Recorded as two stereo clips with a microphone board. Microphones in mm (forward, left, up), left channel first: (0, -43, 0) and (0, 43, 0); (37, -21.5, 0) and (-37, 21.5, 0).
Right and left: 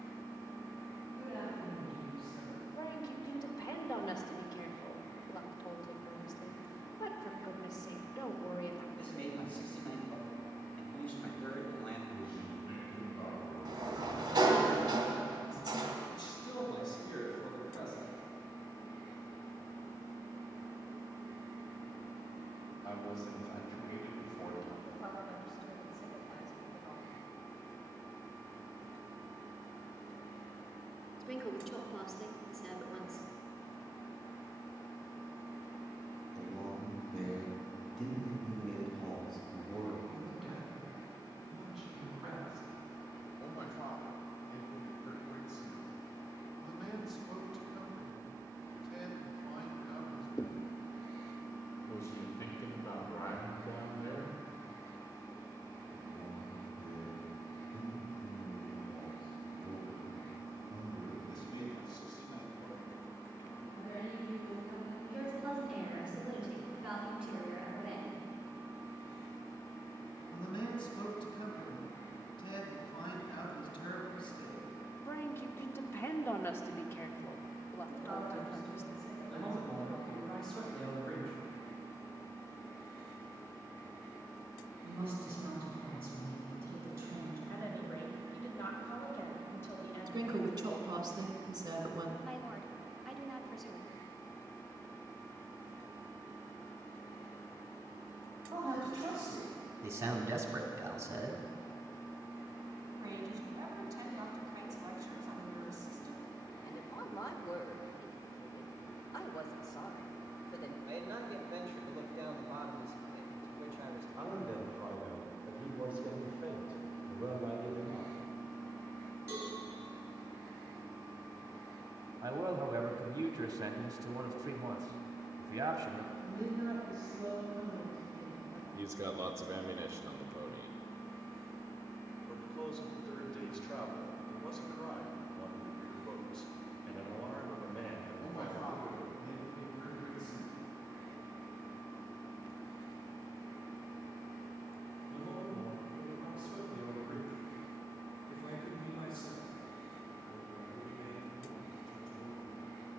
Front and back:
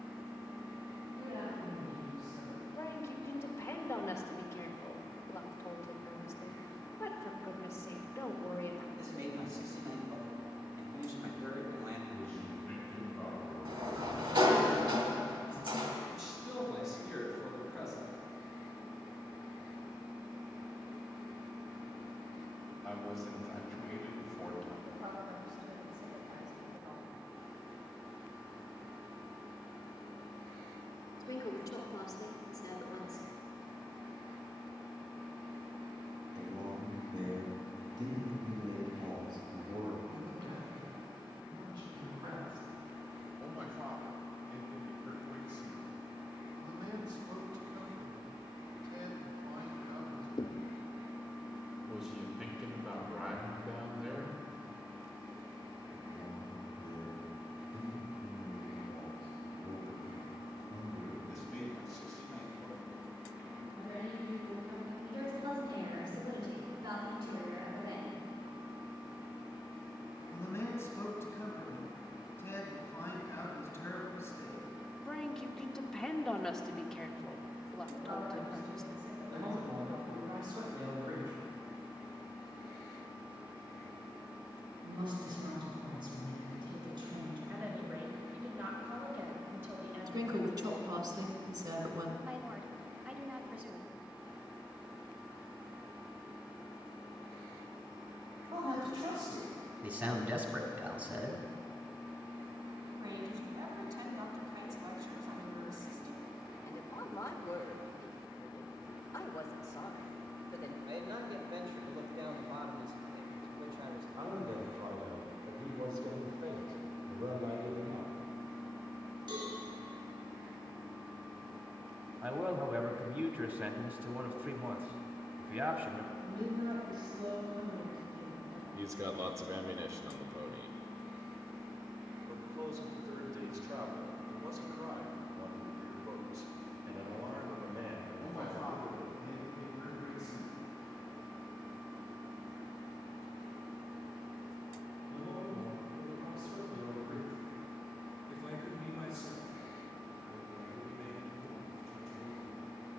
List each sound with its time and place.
1.1 s a woman speaking: 160° left, 3.5 m; by 2.6 s 160° right, 3.5 m
2.8 s a woman speaking: 75° right, 1.3 m
9.0 s a man speaking: 160° right, 3 m
12.1 s a man speaking: 110° right, 3.5 m
13.7 s a sliding door: 130° left, 1.6 m
16.1 s a man speaking: 125° right, 3.5 m
22.8 s a man speaking: 120° right, 3 m
24.9 s a woman speaking: straight behind, 2.5 m
31.2 s a woman speaking: 10° right, 1.6 m
36.4 s a man speaking: 175° right, 4 m
40.1 s a woman speaking: 175° left, 4.5 m
43.4 s a man speaking: 145° right, 2.5 m
46.5 s a man speaking: straight behind, 3 m
50.4 s a thud: 40° right, 1.3 m
51.9 s a man speaking: 130° right, 1.5 m
55.9 s a man speaking: 170° left, 5 m
61.3 s a man speaking: 120° right, 3.5 m
63.7 s a woman speaking: 150° right, 4 m
65.1 s a woman speaking: 170° left, 5 m
70.3 s a man speaking: 95° right, 2.5 m
75.0 s a woman speaking: 110° right, 0.9 m
77.9 s a woman speaking: 175° right, 4.5 m
79.3 s a man speaking: 175° right, 3 m
84.8 s a woman speaking: 150° left, 4 m
87.5 s a woman speaking: 150° right, 3 m
90.1 s a woman speaking: 120° left, 1.7 m
92.2 s a woman speaking: 175° right, 0.9 m
98.5 s a woman speaking: 140° left, 2.5 m
99.8 s a man speaking: 100° left, 1.4 m
103.0 s a woman speaking: 130° left, 2.5 m
106.6 s a woman speaking: 70° right, 1.1 m
110.8 s a man speaking: 140° left, 1.8 m
114.2 s a man speaking: 155° left, 2 m
119.3 s a cowbell: 150° left, 4.5 m
122.2 s a man speaking: 90° left, 1.0 m
126.2 s a woman speaking: 140° left, 3.5 m
128.8 s a man speaking: 120° left, 1.0 m
132.3 s a man speaking: 170° right, 2 m
138.2 s a man speaking: 130° right, 2.5 m
145.1 s a man speaking: 165° left, 5.5 m
148.3 s a man speaking: 125° right, 5 m